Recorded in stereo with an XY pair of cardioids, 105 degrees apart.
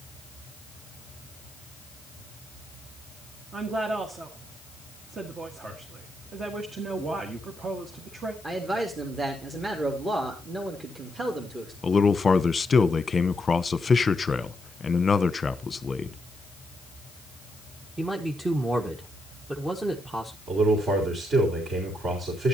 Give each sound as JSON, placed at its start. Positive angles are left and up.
{"t": 3.5, "sound": "a woman speaking", "azimuth_deg": -45, "distance_m": 1.7}
{"t": 8.4, "sound": "a man speaking", "azimuth_deg": -30, "distance_m": 2.0}
{"t": 11.8, "sound": "a man speaking", "azimuth_deg": 25, "distance_m": 0.9}
{"t": 18.0, "sound": "a man speaking", "azimuth_deg": -20, "distance_m": 1.2}
{"t": 20.5, "sound": "a man speaking", "azimuth_deg": -55, "distance_m": 4.0}